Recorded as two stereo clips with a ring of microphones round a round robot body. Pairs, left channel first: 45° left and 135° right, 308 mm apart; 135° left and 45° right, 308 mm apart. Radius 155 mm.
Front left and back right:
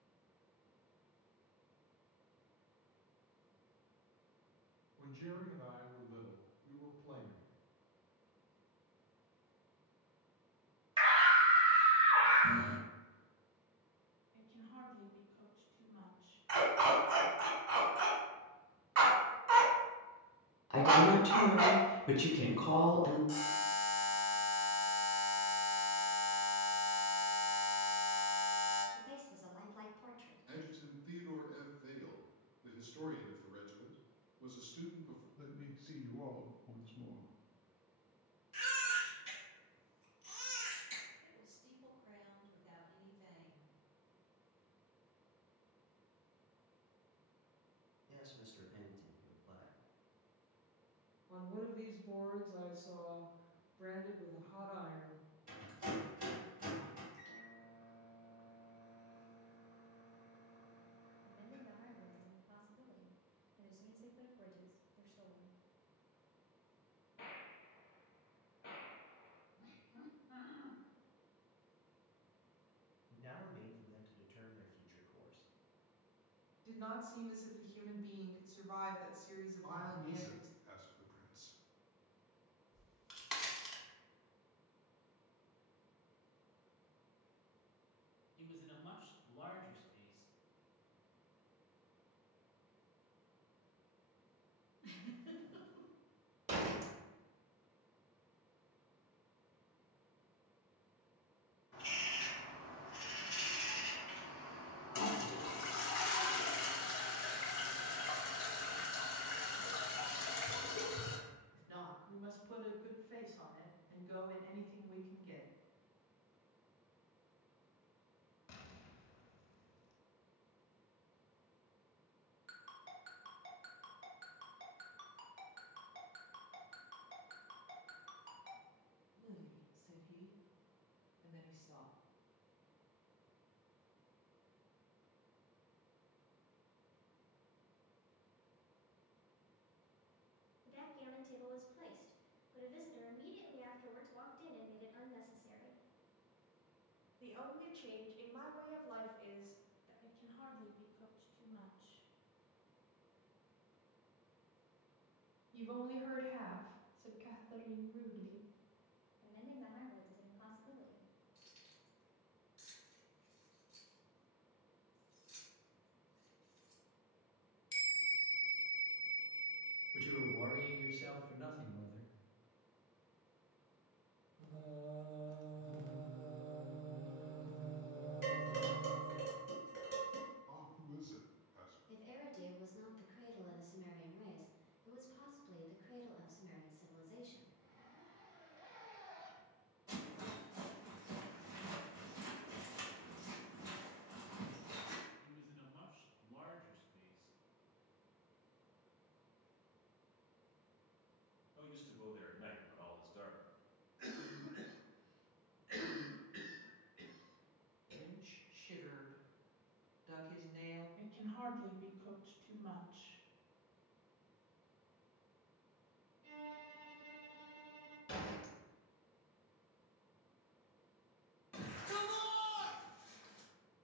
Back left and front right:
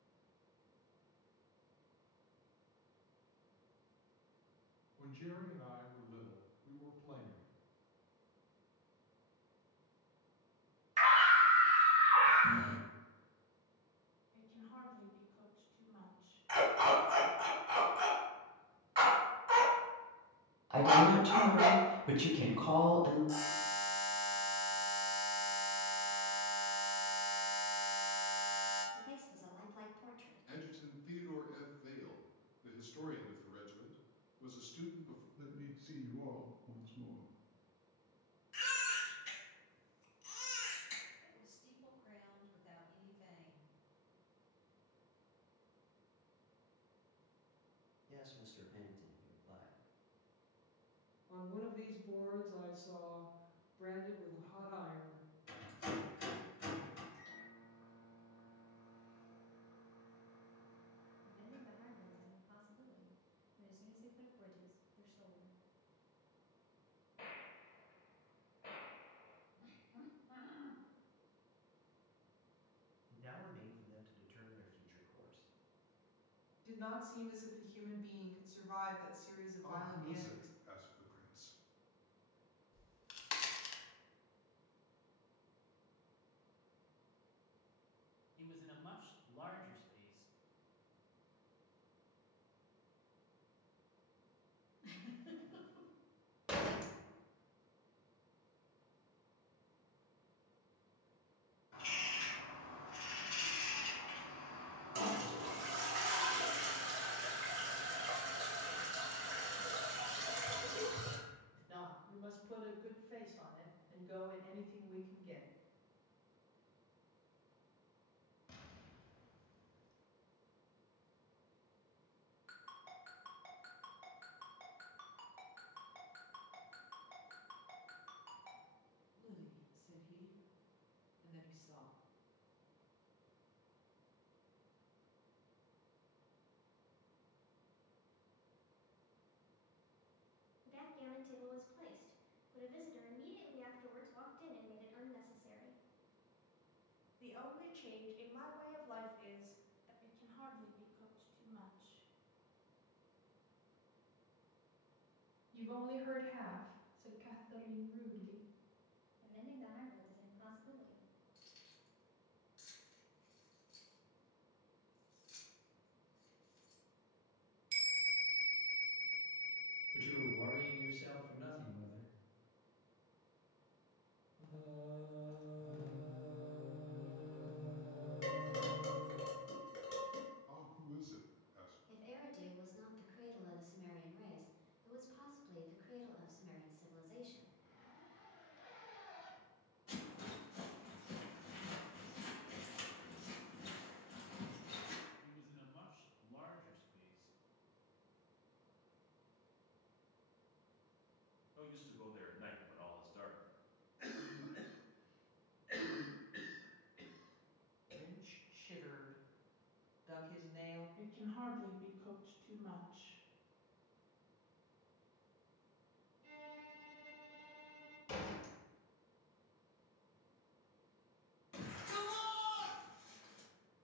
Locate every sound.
5.0 s a man speaking: 165° left, 1.0 m
11.0 s a scream: 80° right, 1.3 m
14.3 s a woman speaking: 165° right, 1.8 m
16.5 s a dog barking: 120° right, 1.1 m
20.7 s a woman speaking: 5° left, 1.1 m
23.3 s a buzzer: 75° left, 1.0 m
28.9 s a woman speaking: 125° left, 1.8 m
30.5 s a man speaking: 160° left, 1.3 m
35.4 s a man speaking: 40° right, 1.0 m
38.5 s a baby crying: 155° left, 1.0 m
41.2 s a woman speaking: 170° left, 1.1 m
48.1 s a man speaking: 95° right, 1.1 m
51.3 s a woman speaking: 155° left, 0.8 m
55.5 s a rattle: 170° left, 1.8 m
57.1 s a microwave: 160° right, 0.9 m
61.2 s a woman speaking: 70° right, 1.0 m
67.2 s a gunshot: 90° left, 0.8 m
69.5 s laughter: 95° left, 1.2 m
73.1 s a man speaking: 10° right, 1.2 m
76.7 s a woman speaking: 150° left, 1.7 m
79.6 s a man speaking: 150° right, 1.2 m
82.7 s a crack: 135° left, 0.7 m
88.4 s a man speaking: 70° left, 0.9 m
94.8 s a giggle: 165° right, 1.1 m
96.5 s a door slam: 130° right, 0.8 m
101.7 s a bird: 120° left, 1.5 m
105.0 s a toilet flushing: 5° left, 0.6 m
111.5 s a woman speaking: 105° right, 1.7 m
118.5 s an explosion: 60° left, 0.5 m
122.5 s a ringtone: 125° right, 0.7 m
129.2 s a woman speaking: 165° left, 1.7 m
140.7 s a woman speaking: 35° left, 1.3 m
147.2 s a woman speaking: 170° left, 1.1 m
150.0 s a woman speaking: 10° right, 1.2 m
155.5 s a woman speaking: 75° right, 1.1 m
159.2 s a woman speaking: 20° right, 1.2 m
161.3 s keys jangling: 160° left, 1.7 m
167.7 s a bell: 10° right, 0.6 m
169.9 s a man speaking: 140° left, 1.9 m
174.4 s singing: 145° right, 0.7 m
178.2 s dishes clattering: 160° left, 2.0 m
180.5 s a man speaking: 110° right, 1.2 m
181.9 s a woman speaking: 50° left, 1.2 m
187.6 s a zipper: 155° left, 0.7 m
189.9 s a rattle: 155° left, 1.6 m
195.2 s a man speaking: straight behind, 1.4 m
201.6 s a man speaking: 110° left, 1.2 m
204.0 s a cough: 145° right, 1.6 m
207.9 s a woman speaking: 110° right, 1.0 m
211.0 s a woman speaking: 100° right, 1.1 m
216.2 s a violin: 90° right, 0.5 m
218.1 s a door slam: 120° left, 1.8 m
221.5 s a shout: 125° left, 1.7 m